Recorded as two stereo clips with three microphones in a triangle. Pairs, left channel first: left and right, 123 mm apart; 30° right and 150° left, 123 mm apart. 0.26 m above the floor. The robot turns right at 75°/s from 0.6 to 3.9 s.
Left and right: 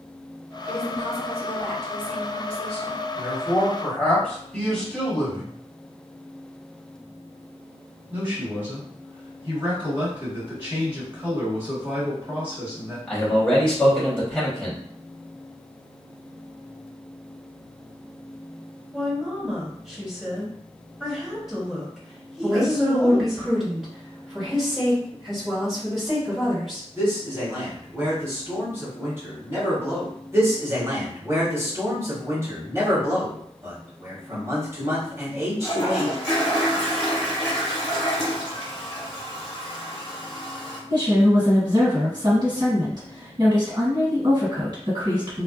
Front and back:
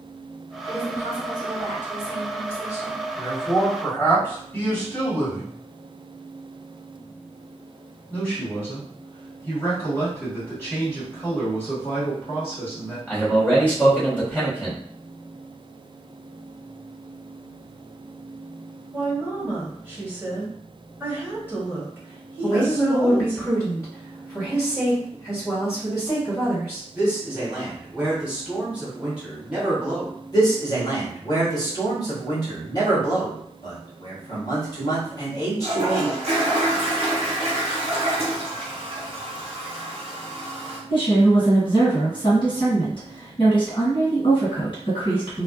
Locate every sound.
0.7 s a woman speaking: 70° left, 1.8 m; by 3.0 s 110° right, 1.8 m
3.1 s a man speaking: 30° right, 1.5 m; by 5.5 s 25° left, 1.5 m
8.1 s a man speaking: 75° right, 1.6 m
13.1 s a man speaking: 20° left, 1.1 m
18.9 s a woman speaking: 170° right, 1.0 m
22.4 s a woman speaking: 5° right, 1.5 m
26.9 s a man speaking: 140° right, 1.3 m
30.3 s a man speaking: 45° right, 1.3 m
35.6 s a toilet flushing: 130° left, 1.1 m
40.9 s a woman speaking: 50° right, 1.8 m